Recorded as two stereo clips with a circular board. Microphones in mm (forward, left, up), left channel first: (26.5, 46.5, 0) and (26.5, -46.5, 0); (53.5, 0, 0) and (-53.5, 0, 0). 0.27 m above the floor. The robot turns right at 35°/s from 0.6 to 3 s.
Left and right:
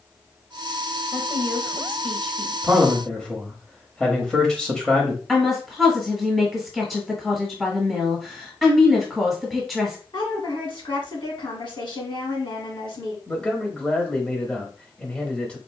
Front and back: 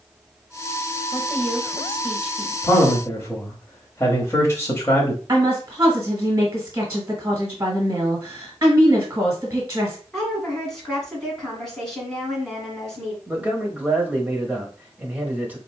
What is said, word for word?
Let the yoke of speech be. Parliament, therefore, having first subscribed... I must positively make a sketch of the cottage by the mill. I mean, of course, the picturesque... I've overheard scraps of their conversation now and then in those meetings. Montgomery gladly made it up and handed it to...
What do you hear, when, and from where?
1.1 s a woman speaking: 105° left, 0.9 m; by 2.5 s 155° left, 0.9 m
2.6 s a man speaking: 5° left, 0.9 m; by 5.2 s 20° left, 0.9 m
5.3 s a woman speaking: 170° left, 1.1 m
10.1 s a woman speaking: 85° left, 2 m
13.3 s a man speaking: 140° left, 1.0 m